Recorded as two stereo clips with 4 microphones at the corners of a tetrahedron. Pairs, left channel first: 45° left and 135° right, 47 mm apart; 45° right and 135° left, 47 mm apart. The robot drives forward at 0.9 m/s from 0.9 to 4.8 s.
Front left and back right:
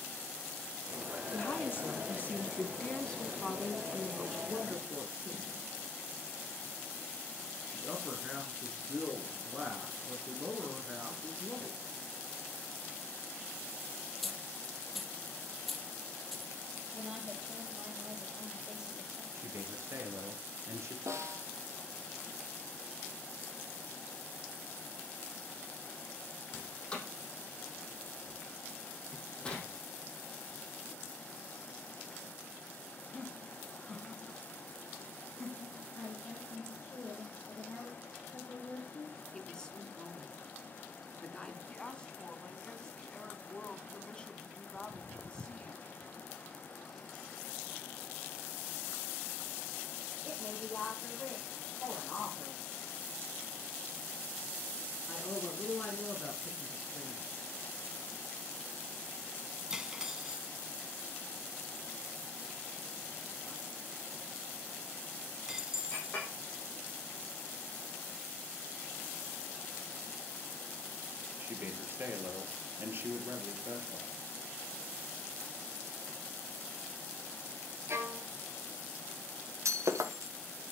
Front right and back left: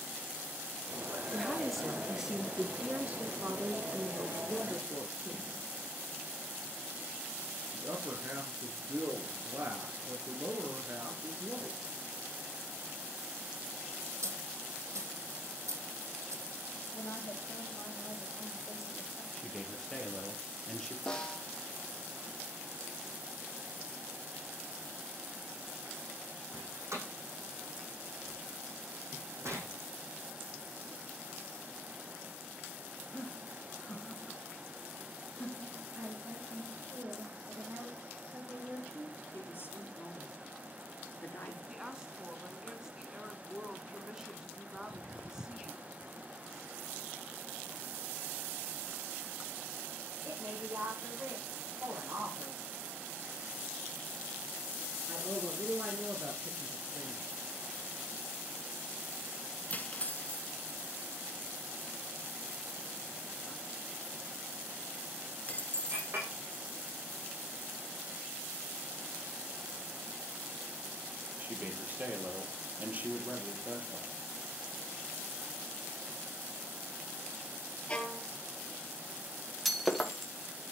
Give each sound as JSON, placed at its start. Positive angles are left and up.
{"t": 1.3, "sound": "a woman speaking", "azimuth_deg": 30, "distance_m": 2.0}
{"t": 7.7, "sound": "a man speaking", "azimuth_deg": 140, "distance_m": 2.0}
{"t": 14.2, "sound": "a dropped coin", "azimuth_deg": 135, "distance_m": 0.9}
{"t": 16.9, "sound": "a woman speaking", "azimuth_deg": -60, "distance_m": 3.5}
{"t": 19.3, "sound": "a man speaking", "azimuth_deg": -125, "distance_m": 2.5}
{"t": 21.1, "sound": "a snare drum", "azimuth_deg": -120, "distance_m": 1.6}
{"t": 26.5, "sound": "a door slam", "azimuth_deg": 115, "distance_m": 4.0}
{"t": 33.1, "sound": "laughter", "azimuth_deg": -25, "distance_m": 1.7}
{"t": 36.0, "sound": "a woman speaking", "azimuth_deg": 80, "distance_m": 6.0}
{"t": 39.3, "sound": "a woman speaking", "azimuth_deg": -25, "distance_m": 2.0}
{"t": 41.7, "sound": "a woman speaking", "azimuth_deg": 85, "distance_m": 1.5}
{"t": 44.8, "sound": "footsteps", "azimuth_deg": -75, "distance_m": 0.7}
{"t": 50.2, "sound": "a woman speaking", "azimuth_deg": 110, "distance_m": 6.5}
{"t": 55.1, "sound": "a man speaking", "azimuth_deg": 110, "distance_m": 1.8}
{"t": 59.7, "sound": "cutlery clinking", "azimuth_deg": -65, "distance_m": 1.0}
{"t": 65.9, "sound": "a clink", "azimuth_deg": 100, "distance_m": 5.5}
{"t": 71.4, "sound": "a man speaking", "azimuth_deg": -175, "distance_m": 3.5}
{"t": 77.9, "sound": "a violin", "azimuth_deg": -110, "distance_m": 1.3}
{"t": 79.7, "sound": "breaking glass", "azimuth_deg": -135, "distance_m": 2.0}